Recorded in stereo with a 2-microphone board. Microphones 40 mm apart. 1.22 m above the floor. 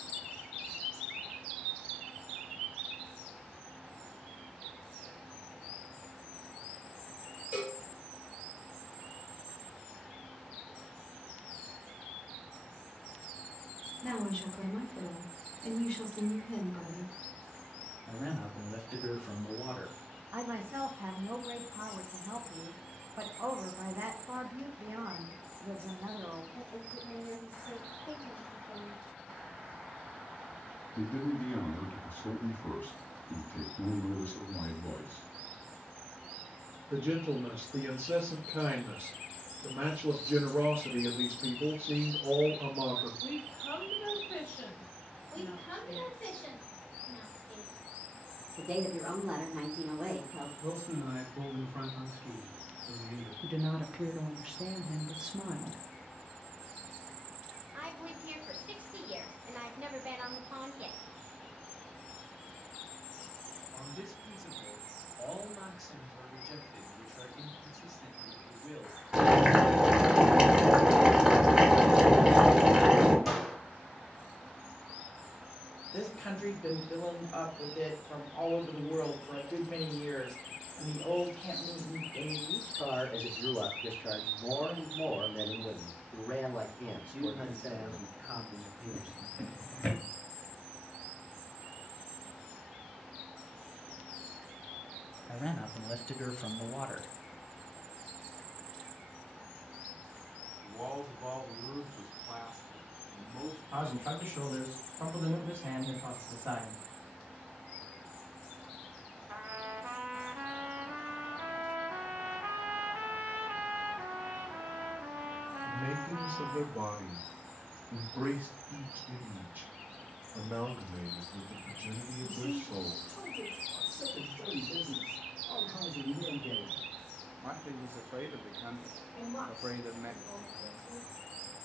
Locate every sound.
7.5 s a cowbell: 45° right (ahead or behind), 1.4 m
14.0 s a woman speaking: 20° left (ahead or behind), 2.5 m
18.1 s a man speaking: centre (ahead or behind), 1.4 m
20.3 s a woman speaking: 65° right (ahead or behind), 1.0 m
26.5 s a woman speaking: 40° left (ahead or behind), 2 m
30.9 s a man speaking: 45° left (ahead or behind), 2.5 m
36.9 s a man speaking: 85° right, 1.0 m
43.2 s a woman speaking: 60° left (ahead or behind), 0.8 m
45.3 s a woman speaking: 25° left (ahead or behind), 2.5 m
48.6 s a woman speaking: 35° right (ahead or behind), 0.8 m
50.6 s a man speaking: 85° right, 1.4 m
53.4 s a woman speaking: 20° right (ahead or behind), 0.7 m
57.7 s a woman speaking: 40° right (ahead or behind), 0.9 m
63.7 s a man speaking: centre (ahead or behind), 1.6 m
69.1 s boiling: 20° right (ahead or behind), 1.2 m
73.2 s a gunshot: centre (ahead or behind), 1.5 m
75.9 s a woman speaking: 15° left (ahead or behind), 1.7 m
82.5 s a man speaking: 40° left (ahead or behind), 2 m
87.1 s a man speaking: 25° right (ahead or behind), 1.1 m
88.9 s a drawer: 25° left (ahead or behind), 1.4 m
95.3 s a man speaking: 20° left (ahead or behind), 0.6 m
100.6 s a man speaking: 20° right (ahead or behind), 1.2 m
103.7 s a man speaking: 75° right (ahead or behind), 1.9 m
109.3 s a trumpet: 50° right (ahead or behind), 0.8 m
115.7 s a man speaking: 50° right (ahead or behind), 1.2 m
122.2 s a man speaking: 25° left (ahead or behind), 1.5 m
127.4 s a man speaking: 65° right (ahead or behind), 0.6 m
129.1 s a woman speaking: centre (ahead or behind), 2.5 m